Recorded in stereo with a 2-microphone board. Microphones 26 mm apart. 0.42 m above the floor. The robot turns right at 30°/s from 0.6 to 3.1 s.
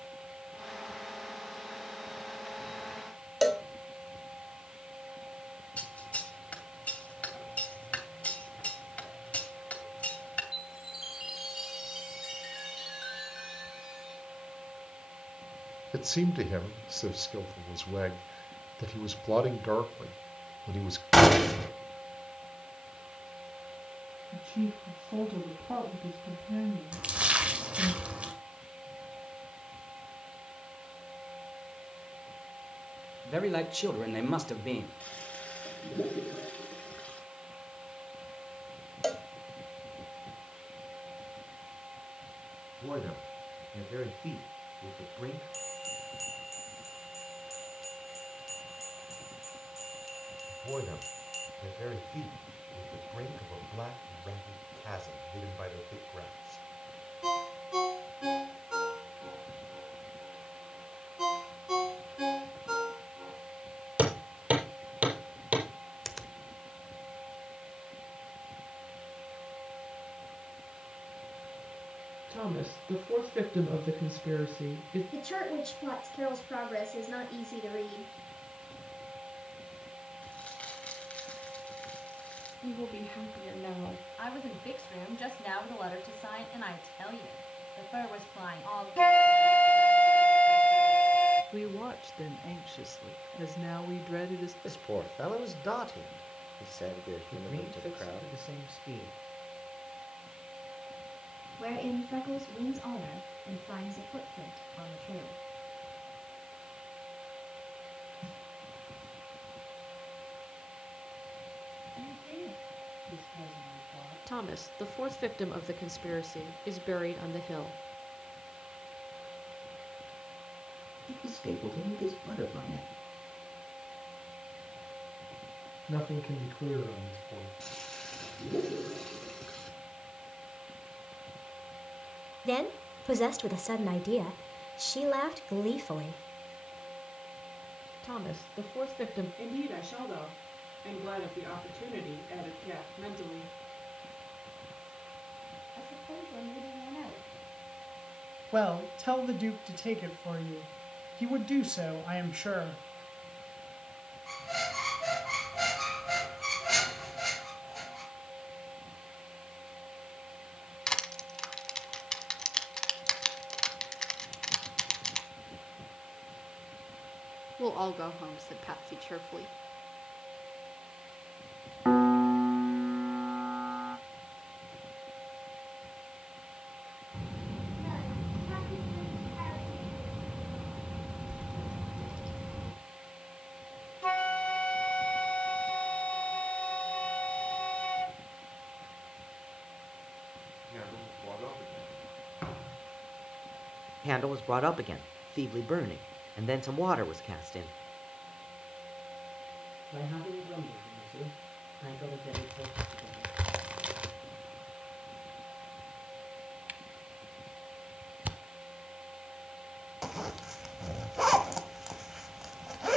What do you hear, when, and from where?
3.4 s a cowbell: 5° left (ahead or behind), 0.8 m
5.8 s scissors: 60° left (ahead or behind), 2.5 m
10.5 s a chime: 20° right (ahead or behind), 3.5 m
15.9 s a man speaking: 15° right (ahead or behind), 1.4 m
21.1 s a gunshot: centre (ahead or behind), 1.7 m
24.3 s a woman speaking: 50° right (ahead or behind), 3 m
26.9 s a splash: 50° right (ahead or behind), 1.7 m
33.2 s a man speaking: 5° right (ahead or behind), 1.7 m
35.0 s a toilet flushing: 60° left (ahead or behind), 3 m
39.0 s a cowbell: 15° left (ahead or behind), 0.6 m
42.8 s a man speaking: 45° right (ahead or behind), 4 m
45.5 s a bell: centre (ahead or behind), 1.7 m
50.5 s a man speaking: 5° left (ahead or behind), 2 m
57.2 s a ringtone: 20° right (ahead or behind), 4 m
64.0 s hammering: 65° right (ahead or behind), 6.5 m
66.0 s a finger snap: 5° left (ahead or behind), 1.2 m
72.3 s a woman speaking: 85° right, 6 m
75.1 s a woman speaking: 25° left (ahead or behind), 4.5 m
80.2 s crumpling: 55° left (ahead or behind), 3 m
82.6 s a woman speaking: 55° left (ahead or behind), 2.5 m
84.2 s a woman speaking: 55° left (ahead or behind), 3 m
89.0 s a flute: 60° left (ahead or behind), 1.1 m
91.5 s a woman speaking: 5° right (ahead or behind), 0.9 m
94.6 s a man speaking: 15° left (ahead or behind), 1.3 m
97.3 s a man speaking: 45° right (ahead or behind), 1.5 m
101.6 s a woman speaking: 15° right (ahead or behind), 5.5 m
108.2 s a snare drum: 55° right (ahead or behind), 2 m
112.0 s a woman speaking: 60° right (ahead or behind), 8.5 m
114.3 s a woman speaking: centre (ahead or behind), 0.9 m
121.1 s a man speaking: 30° right (ahead or behind), 5.5 m
125.9 s a man speaking: 65° left (ahead or behind), 3 m
127.6 s a toilet flushing: 20° left (ahead or behind), 3.5 m
132.4 s a woman speaking: 5° right (ahead or behind), 1.3 m
138.0 s a woman speaking: 35° left (ahead or behind), 1.3 m
139.4 s a woman speaking: 30° right (ahead or behind), 6.5 m
145.8 s a woman speaking: 15° left (ahead or behind), 2.5 m
148.5 s a man speaking: 35° right (ahead or behind), 2 m
154.3 s a squeak: centre (ahead or behind), 1.2 m
160.9 s crushing: 25° left (ahead or behind), 1.3 m
167.6 s a woman speaking: centre (ahead or behind), 0.8 m
171.8 s a piano: 35° right (ahead or behind), 0.9 m
177.1 s a child speaking: 45° right (ahead or behind), 3.5 m
184.0 s a flute: 50° left (ahead or behind), 0.7 m
190.7 s a man speaking: 10° right (ahead or behind), 6 m
192.4 s a thud: 60° left (ahead or behind), 3 m
194.0 s a man speaking: 20° right (ahead or behind), 0.8 m
199.9 s a man speaking: 65° right (ahead or behind), 7.5 m
202.3 s a crack: 50° right (ahead or behind), 0.8 m
206.7 s a camera shutter: 75° right (ahead or behind), 0.7 m
210.0 s a zipper: 10° right (ahead or behind), 1.5 m